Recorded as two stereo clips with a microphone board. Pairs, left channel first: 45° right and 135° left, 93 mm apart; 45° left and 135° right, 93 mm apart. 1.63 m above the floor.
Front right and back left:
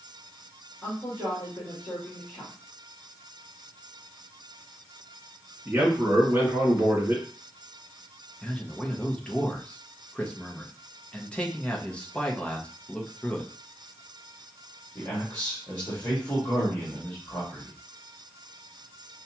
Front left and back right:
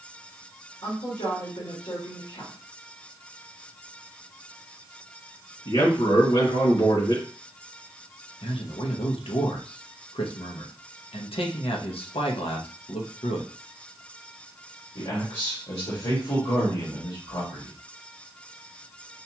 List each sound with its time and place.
0.8 s a woman speaking: 50° left, 2 m
5.7 s a man speaking: 70° left, 2 m
8.4 s a man speaking: 35° left, 0.8 m
14.9 s a man speaking: 25° left, 1.9 m